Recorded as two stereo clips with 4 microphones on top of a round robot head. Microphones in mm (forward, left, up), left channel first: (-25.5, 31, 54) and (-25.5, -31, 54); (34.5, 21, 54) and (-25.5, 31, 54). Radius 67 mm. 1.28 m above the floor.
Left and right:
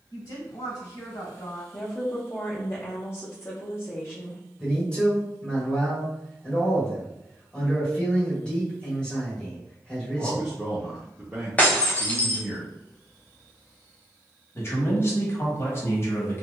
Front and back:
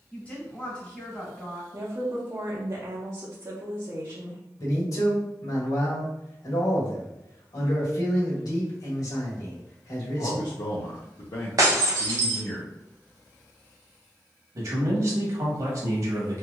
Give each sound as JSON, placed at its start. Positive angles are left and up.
{"t": 0.1, "sound": "a woman speaking", "azimuth_deg": 60, "distance_m": 1.8}
{"t": 1.7, "sound": "a woman speaking", "azimuth_deg": 140, "distance_m": 0.8}
{"t": 4.6, "sound": "a man speaking", "azimuth_deg": 15, "distance_m": 1.5}
{"t": 10.2, "sound": "a man speaking", "azimuth_deg": -10, "distance_m": 0.6}
{"t": 11.6, "sound": "breaking glass", "azimuth_deg": 150, "distance_m": 0.5}
{"t": 14.6, "sound": "a man speaking", "azimuth_deg": 135, "distance_m": 1.1}